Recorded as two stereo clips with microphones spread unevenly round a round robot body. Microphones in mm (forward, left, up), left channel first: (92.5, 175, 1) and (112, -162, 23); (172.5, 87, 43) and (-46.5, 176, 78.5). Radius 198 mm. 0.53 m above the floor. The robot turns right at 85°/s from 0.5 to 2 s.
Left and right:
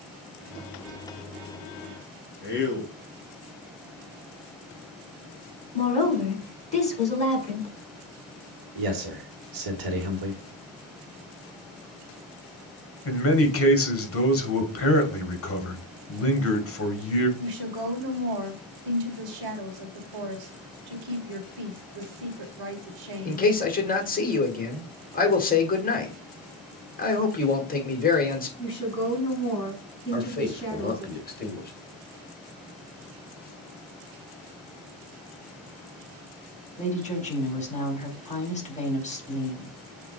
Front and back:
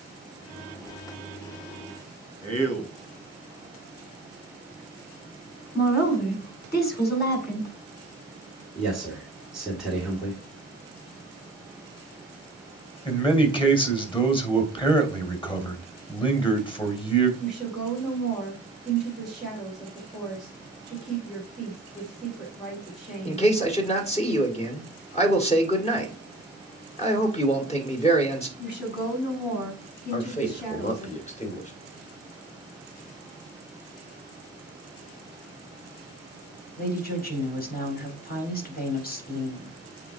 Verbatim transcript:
Eu. Moreover, this was a labyrinth. Yes, sir, said Teddy humbly. In many cases, those who apparently recovered lingered for years. You shall go no more into the shadows of the forest to keep your feast with secret rites of shame. In case I should not see you again, I will say good night. I hope you won't think me very uns- You shall go no more into Our the shadows will not be extinguished. Lady Georgina was now in her finest vein of spleen.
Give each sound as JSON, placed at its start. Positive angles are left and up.
{"t": 2.4, "sound": "a man speaking", "azimuth_deg": 35, "distance_m": 5.0}
{"t": 5.7, "sound": "a woman speaking", "azimuth_deg": 25, "distance_m": 5.0}
{"t": 8.8, "sound": "a man speaking", "azimuth_deg": -110, "distance_m": 2.5}
{"t": 13.1, "sound": "a man speaking", "azimuth_deg": 45, "distance_m": 2.5}
{"t": 17.4, "sound": "a woman speaking", "azimuth_deg": -110, "distance_m": 2.0}
{"t": 23.2, "sound": "a man speaking", "azimuth_deg": 35, "distance_m": 2.5}
{"t": 28.6, "sound": "a woman speaking", "azimuth_deg": 20, "distance_m": 5.5}
{"t": 30.1, "sound": "a man speaking", "azimuth_deg": 35, "distance_m": 3.0}
{"t": 36.8, "sound": "a woman speaking", "azimuth_deg": 25, "distance_m": 3.5}